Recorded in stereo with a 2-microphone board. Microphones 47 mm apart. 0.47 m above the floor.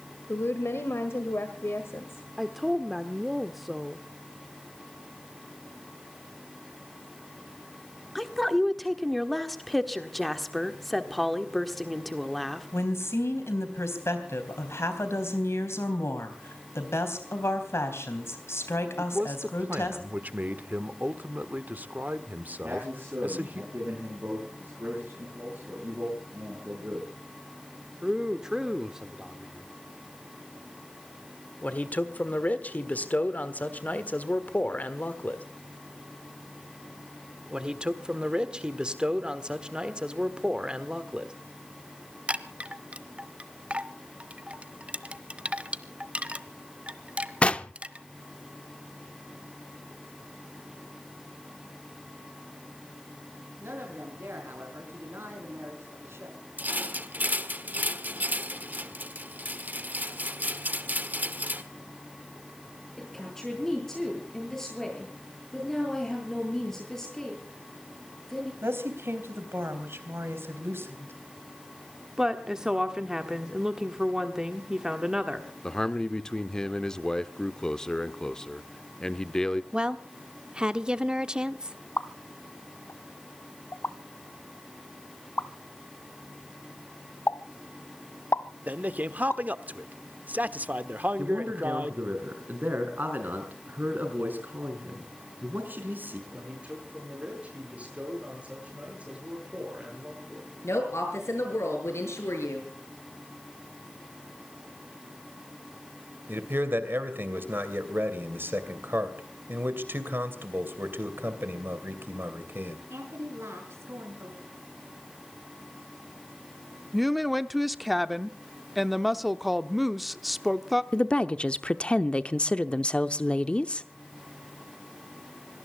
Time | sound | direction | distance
0.3 | a woman speaking | 65° left (ahead or behind) | 1.7 m
2.4 | a woman speaking | centre (ahead or behind) | 0.8 m
8.2 | a woman speaking | 5° left (ahead or behind) | 1.4 m
12.7 | a woman speaking | 70° left (ahead or behind) | 3.5 m
19.0 | a man speaking | 40° right (ahead or behind) | 1.2 m
22.6 | a man speaking | 45° right (ahead or behind) | 6.5 m
28.0 | a man speaking | 15° right (ahead or behind) | 1.1 m
31.6 | a man speaking | 35° left (ahead or behind) | 1.5 m
37.5 | a man speaking | 20° right (ahead or behind) | 1.4 m
42.3 | a chime | 30° right (ahead or behind) | 0.8 m
47.4 | knocking | 25° left (ahead or behind) | 0.5 m
53.6 | a man speaking | 60° right (ahead or behind) | 6 m
56.6 | a rattle | 40° right (ahead or behind) | 1.3 m
63.0 | a woman speaking | 10° left (ahead or behind) | 8.5 m
68.6 | a woman speaking | 60° right (ahead or behind) | 3.5 m
72.2 | a woman speaking | 15° right (ahead or behind) | 1.3 m
75.6 | a man speaking | 15° left (ahead or behind) | 0.9 m
79.7 | a woman speaking | 20° right (ahead or behind) | 0.8 m
82.0 | a pop | 65° left (ahead or behind) | 0.8 m
88.7 | a man speaking | 35° right (ahead or behind) | 0.9 m
91.2 | a man speaking | 45° right (ahead or behind) | 4.5 m
96.3 | a man speaking | 30° right (ahead or behind) | 9.5 m
100.6 | a woman speaking | 80° left | 6.5 m
106.3 | a man speaking | 50° right (ahead or behind) | 2.5 m
112.9 | a woman speaking | 70° right (ahead or behind) | 6.5 m
116.9 | a woman speaking | centre (ahead or behind) | 0.7 m
120.9 | a woman speaking | 25° left (ahead or behind) | 0.7 m